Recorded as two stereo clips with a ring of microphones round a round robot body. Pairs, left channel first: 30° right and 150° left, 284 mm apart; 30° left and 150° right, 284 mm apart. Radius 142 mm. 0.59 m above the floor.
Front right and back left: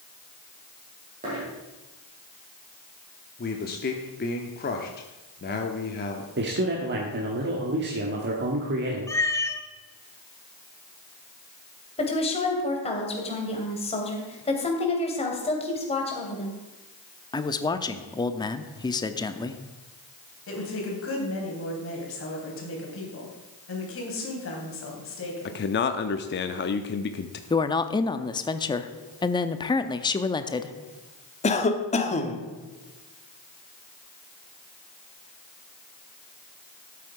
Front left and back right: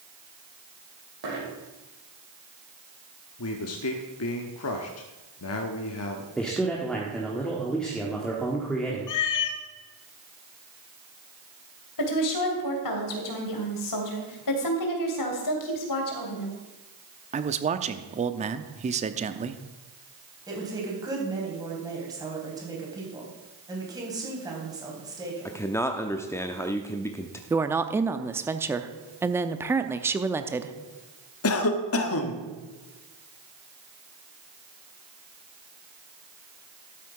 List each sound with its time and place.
1.2 s a dropped coin: 145° right, 7 m
3.4 s a man speaking: 20° left, 1.1 m
6.4 s a man speaking: 115° left, 1.5 m
9.1 s a cat meowing: 50° left, 0.9 m
12.0 s a woman speaking: 40° left, 2.5 m
17.3 s a man speaking: 100° right, 0.7 m
20.5 s a woman speaking: 75° right, 3.5 m
25.4 s a man speaking: 45° right, 0.7 m
27.5 s a woman speaking: 80° right, 0.6 m
31.4 s a cough: 30° left, 1.3 m